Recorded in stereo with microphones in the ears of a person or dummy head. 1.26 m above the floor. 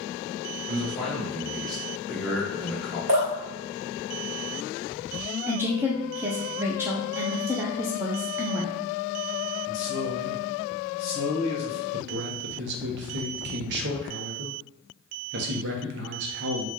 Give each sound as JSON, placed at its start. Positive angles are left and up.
{"t": 0.7, "sound": "a man speaking", "side_deg": 0, "distance_m": 1.2}
{"t": 3.1, "sound": "dripping", "side_deg": -50, "distance_m": 1.1}
{"t": 5.5, "sound": "a woman speaking", "side_deg": -15, "distance_m": 0.5}
{"t": 9.7, "sound": "a man speaking", "side_deg": 35, "distance_m": 1.1}
{"t": 11.9, "sound": "a man speaking", "side_deg": -60, "distance_m": 0.7}